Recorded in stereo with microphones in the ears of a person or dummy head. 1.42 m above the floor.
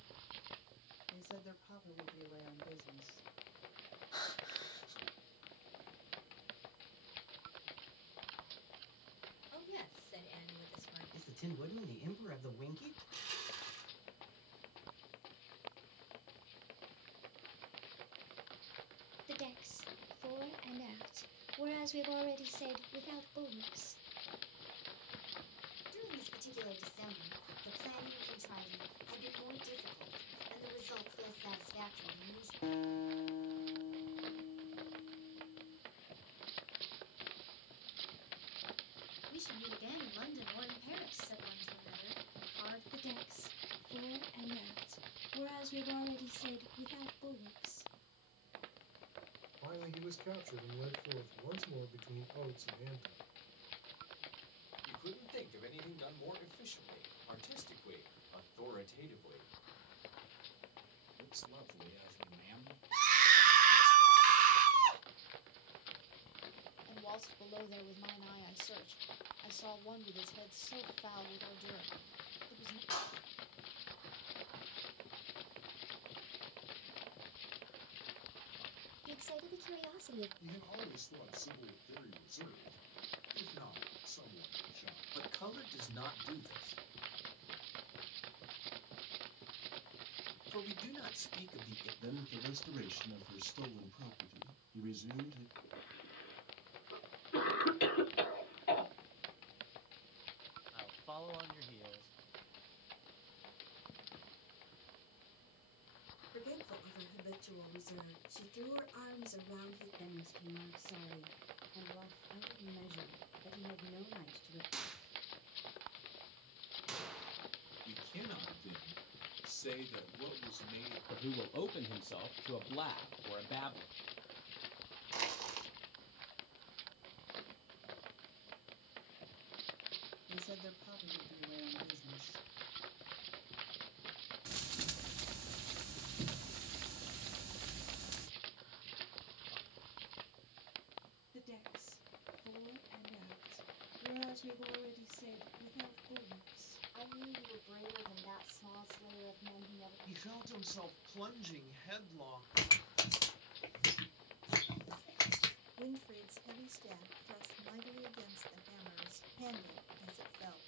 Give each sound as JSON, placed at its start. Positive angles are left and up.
{"t": 1.1, "sound": "a woman speaking", "side_deg": 75, "distance_m": 1.9}
{"t": 4.1, "sound": "breathing", "side_deg": 20, "distance_m": 0.7}
{"t": 9.5, "sound": "a woman speaking", "side_deg": 55, "distance_m": 2.5}
{"t": 11.1, "sound": "a man speaking", "side_deg": 60, "distance_m": 2.5}
{"t": 13.0, "sound": "crushing", "side_deg": -35, "distance_m": 1.8}
{"t": 19.3, "sound": "a woman speaking", "side_deg": -40, "distance_m": 1.1}
{"t": 25.9, "sound": "a woman speaking", "side_deg": 75, "distance_m": 1.9}
{"t": 32.6, "sound": "a guitar", "side_deg": 35, "distance_m": 0.6}
{"t": 39.3, "sound": "a woman speaking", "side_deg": 70, "distance_m": 1.4}
{"t": 42.9, "sound": "a woman speaking", "side_deg": 35, "distance_m": 1.5}
{"t": 49.6, "sound": "a man speaking", "side_deg": -60, "distance_m": 1.1}
{"t": 54.9, "sound": "a man speaking", "side_deg": 70, "distance_m": 2.0}
{"t": 61.2, "sound": "a man speaking", "side_deg": -45, "distance_m": 1.4}
{"t": 62.9, "sound": "a scream", "side_deg": -45, "distance_m": 1.0}
{"t": 66.9, "sound": "a woman speaking", "side_deg": 25, "distance_m": 0.6}
{"t": 72.9, "sound": "a clap", "side_deg": 30, "distance_m": 2.0}
{"t": 79.1, "sound": "a woman speaking", "side_deg": -50, "distance_m": 0.6}
{"t": 80.4, "sound": "a man speaking", "side_deg": 65, "distance_m": 1.8}
{"t": 85.1, "sound": "a man speaking", "side_deg": 20, "distance_m": 2.0}
{"t": 92.0, "sound": "a man speaking", "side_deg": -60, "distance_m": 1.2}
{"t": 95.5, "sound": "a cough", "side_deg": 55, "distance_m": 2.5}
{"t": 100.7, "sound": "a man speaking", "side_deg": 5, "distance_m": 0.5}
{"t": 106.3, "sound": "a woman speaking", "side_deg": 75, "distance_m": 1.3}
{"t": 110.0, "sound": "a woman speaking", "side_deg": 10, "distance_m": 1.6}
{"t": 114.7, "sound": "a gunshot", "side_deg": -5, "distance_m": 0.5}
{"t": 117.8, "sound": "a man speaking", "side_deg": 35, "distance_m": 1.8}
{"t": 121.1, "sound": "a man speaking", "side_deg": 30, "distance_m": 0.5}
{"t": 125.1, "sound": "crushing", "side_deg": -70, "distance_m": 1.8}
{"t": 130.3, "sound": "a woman speaking", "side_deg": -75, "distance_m": 0.9}
{"t": 134.4, "sound": "a thud", "side_deg": -20, "distance_m": 1.0}
{"t": 141.3, "sound": "a woman speaking", "side_deg": 35, "distance_m": 1.9}
{"t": 146.9, "sound": "a woman speaking", "side_deg": 15, "distance_m": 1.7}
{"t": 150.1, "sound": "a woman speaking", "side_deg": 5, "distance_m": 1.8}
{"t": 152.5, "sound": "a pop", "side_deg": 20, "distance_m": 0.7}
{"t": 155.8, "sound": "a woman speaking", "side_deg": -50, "distance_m": 0.8}